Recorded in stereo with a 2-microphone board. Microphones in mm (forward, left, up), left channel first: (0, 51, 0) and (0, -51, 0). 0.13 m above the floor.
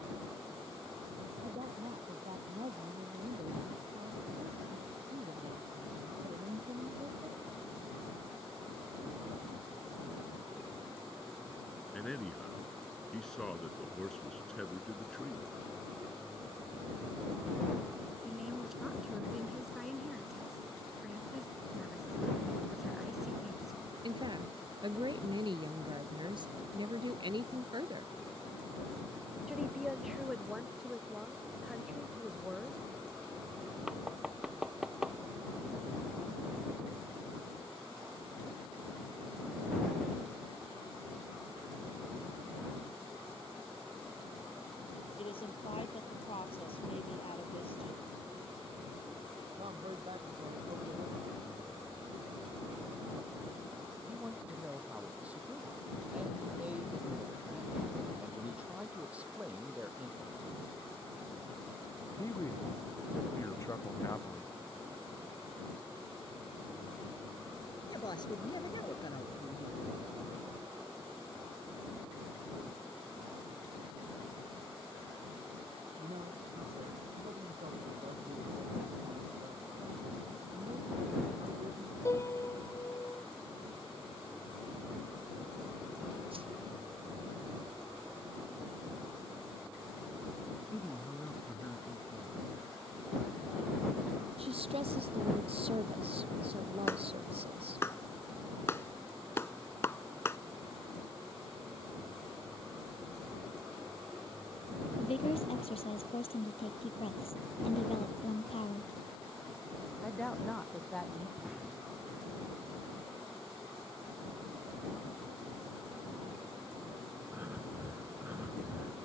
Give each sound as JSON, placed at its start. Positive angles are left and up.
{"t": 1.4, "sound": "a woman speaking", "side_deg": -70}
{"t": 6.2, "sound": "a woman speaking", "side_deg": -60}
{"t": 11.9, "sound": "a man speaking", "side_deg": 5}
{"t": 18.2, "sound": "a woman speaking", "side_deg": -5}
{"t": 24.0, "sound": "a woman speaking", "side_deg": -50}
{"t": 29.5, "sound": "a woman speaking", "side_deg": -5}
{"t": 33.9, "sound": "knocking", "side_deg": -5}
{"t": 45.2, "sound": "a woman speaking", "side_deg": 65}
{"t": 49.6, "sound": "a man speaking", "side_deg": -60}
{"t": 54.1, "sound": "a man speaking", "side_deg": -15}
{"t": 62.2, "sound": "a man speaking", "side_deg": 30}
{"t": 67.9, "sound": "a woman speaking", "side_deg": 45}
{"t": 76.0, "sound": "a man speaking", "side_deg": -75}
{"t": 82.0, "sound": "a piano", "side_deg": 30}
{"t": 86.3, "sound": "a whoosh", "side_deg": -60}
{"t": 90.7, "sound": "a man speaking", "side_deg": 20}
{"t": 94.4, "sound": "a woman speaking", "side_deg": -70}
{"t": 96.9, "sound": "a clap", "side_deg": 25}
{"t": 105.0, "sound": "a woman speaking", "side_deg": 70}
{"t": 110.0, "sound": "a woman speaking", "side_deg": 5}
{"t": 111.4, "sound": "an explosion", "side_deg": -10}
{"t": 117.3, "sound": "breathing", "side_deg": -20}